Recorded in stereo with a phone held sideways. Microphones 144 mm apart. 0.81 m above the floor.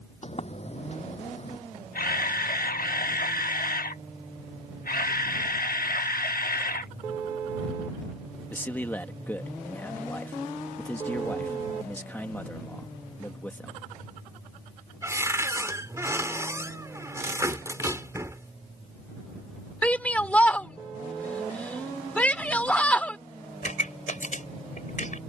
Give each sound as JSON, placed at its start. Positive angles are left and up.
{"t": 0.2, "sound": "a sliding door", "side_deg": 45}
{"t": 1.9, "sound": "a camera shutter", "side_deg": 80}
{"t": 8.5, "sound": "a man speaking", "side_deg": 10}
{"t": 15.0, "sound": "a cupboard door", "side_deg": -20}
{"t": 19.8, "sound": "a shout", "side_deg": 10}
{"t": 23.6, "sound": "a pop", "side_deg": 60}